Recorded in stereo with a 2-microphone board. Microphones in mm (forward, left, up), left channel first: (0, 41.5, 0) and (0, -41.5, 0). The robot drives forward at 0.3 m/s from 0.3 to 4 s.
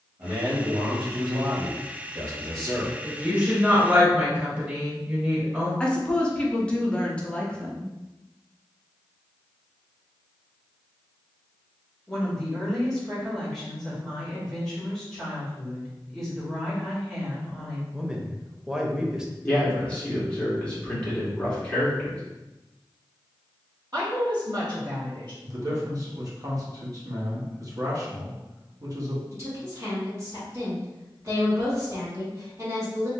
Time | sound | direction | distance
0.2 | a man speaking | 55° right (ahead or behind) | 1.8 m
3.0 | a woman speaking | 10° right (ahead or behind) | 1.5 m
5.8 | a woman speaking | 10° left (ahead or behind) | 0.8 m
12.1 | a woman speaking | 5° left (ahead or behind) | 1.9 m
17.9 | a man speaking | 10° right (ahead or behind) | 0.6 m
19.4 | a man speaking | 15° left (ahead or behind) | 1.5 m
23.9 | a woman speaking | 60° right (ahead or behind) | 1.8 m
25.4 | a man speaking | 45° right (ahead or behind) | 1.1 m
29.3 | a woman speaking | 35° right (ahead or behind) | 1.7 m